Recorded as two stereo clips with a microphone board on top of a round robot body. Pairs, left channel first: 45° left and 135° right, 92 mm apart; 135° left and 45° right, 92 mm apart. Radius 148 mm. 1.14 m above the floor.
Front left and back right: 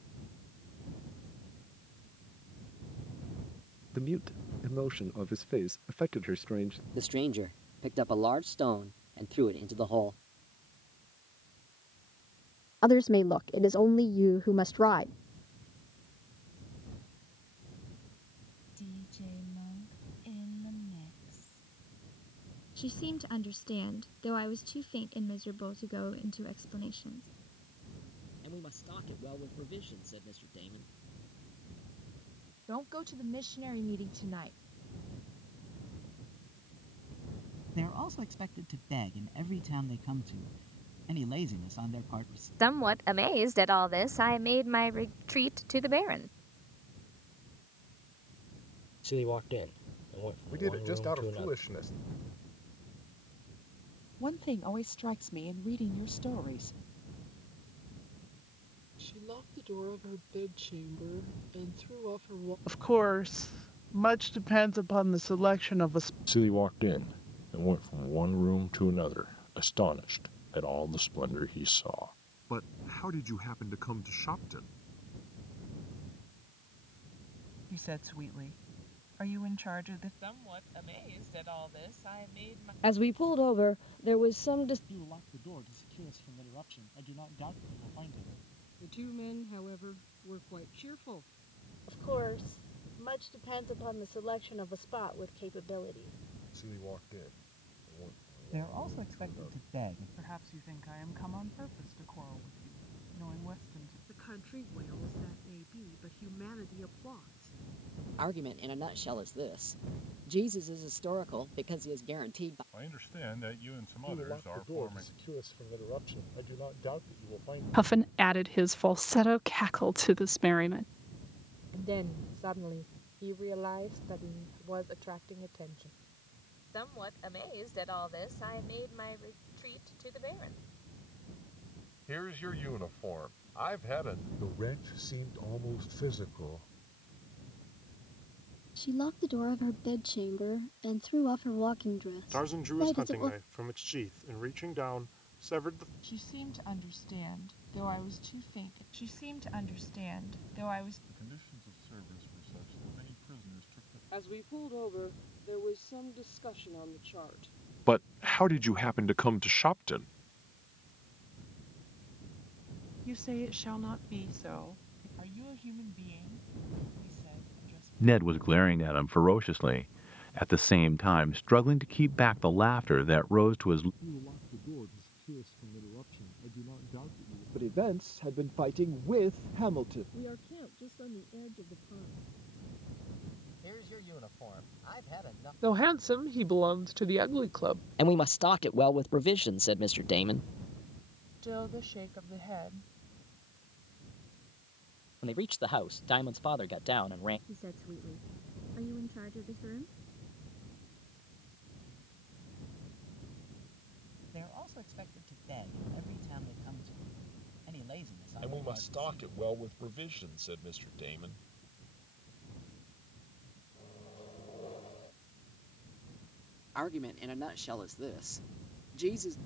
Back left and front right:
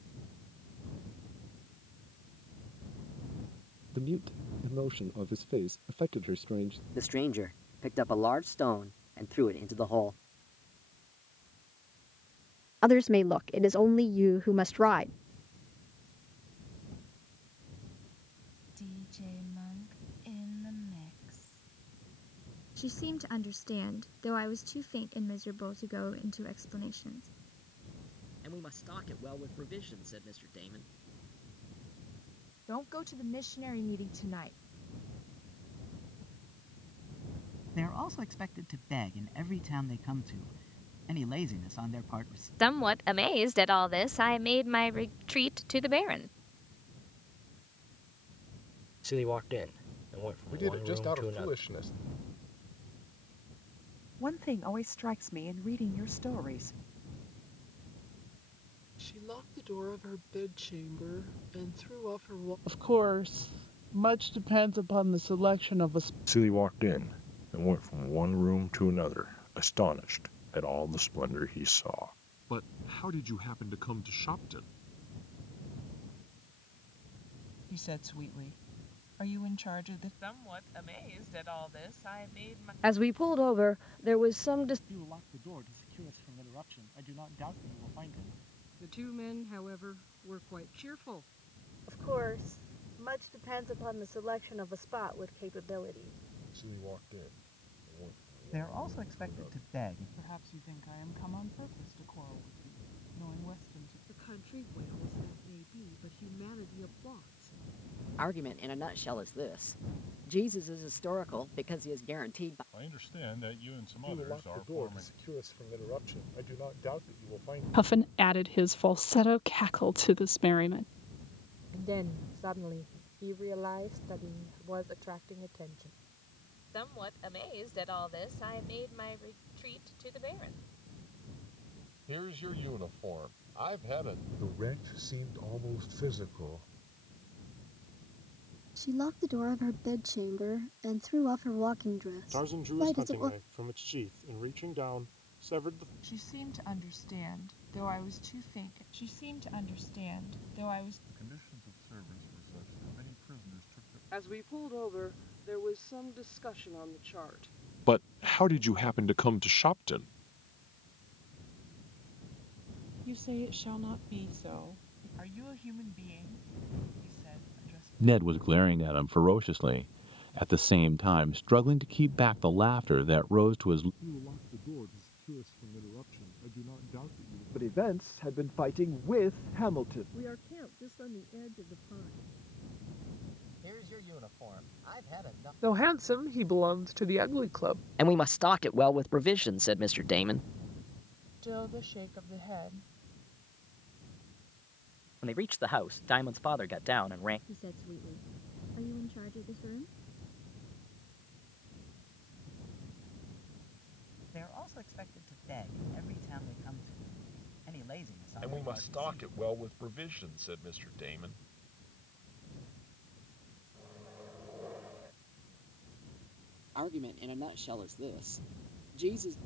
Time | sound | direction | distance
3.9 | a man speaking | 55° right | ?
7.0 | a man speaking | 155° right | ?
12.8 | a woman speaking | 40° left | ?
18.8 | a woman speaking | 50° left | ?
22.8 | a woman speaking | 80° left | ?
28.4 | a man speaking | 55° left | ?
32.7 | a woman speaking | 175° right | ?
37.8 | a man speaking | 125° right | ?
42.6 | a woman speaking | 125° right | ?
49.0 | a man speaking | 45° left | ?
50.5 | a man speaking | 100° left | ?
54.2 | a woman speaking | 70° left | ?
59.0 | a woman speaking | 135° right | ?
62.7 | a woman speaking | 40° right | ?
66.3 | a man speaking | 80° left | ?
72.5 | a man speaking | 100° left | ?
77.7 | a woman speaking | 155° left | ?
80.2 | a woman speaking | 140° right | ?
82.8 | a woman speaking | 40° left | ?
84.9 | a man speaking | 25° left | ?
88.8 | a woman speaking | 40° left | ?
91.9 | a woman speaking | 20° left | ?
96.5 | a man speaking | 5° right | ?
98.5 | a man speaking | 140° right | ?
100.2 | a woman speaking | 145° left | ?
104.1 | a woman speaking | 125° left | ?
108.2 | a woman speaking | 150° right | ?
112.7 | a man speaking | 110° left | ?
114.1 | a man speaking | 85° left | ?
117.7 | a woman speaking | 135° left | ?
121.7 | a woman speaking | 95° right | ?
126.7 | a woman speaking | 95° left | ?
132.1 | a man speaking | 30° right | ?
134.4 | a man speaking | straight ahead | ?
138.8 | a woman speaking | 10° left | ?
142.3 | a man speaking | 50° right | ?
146.0 | a woman speaking | 85° left | ?
148.9 | a woman speaking | 130° left | ?
151.1 | a man speaking | 100° right | ?
154.1 | a woman speaking | 55° left | ?
157.9 | a man speaking | 125° left | ?
163.1 | a woman speaking | 55° right | ?
165.2 | a woman speaking | 120° right | ?
168.0 | a man speaking | 30° right | ?
174.0 | a man speaking | 85° left | ?
177.6 | a man speaking | 155° right | ?
180.1 | a woman speaking | 70° left | ?
183.6 | a man speaking | straight ahead | ?
185.6 | a woman speaking | 95° right | ?
188.0 | a man speaking | 55° left | ?
191.4 | a woman speaking | 90° right | ?
195.2 | a man speaking | 65° left | ?
197.5 | a woman speaking | 160° left | ?
204.3 | a man speaking | 155° right | ?
208.4 | a man speaking | 120° right | ?
213.8 | a microwave | 30° left | ?
216.8 | a woman speaking | 45° right | ?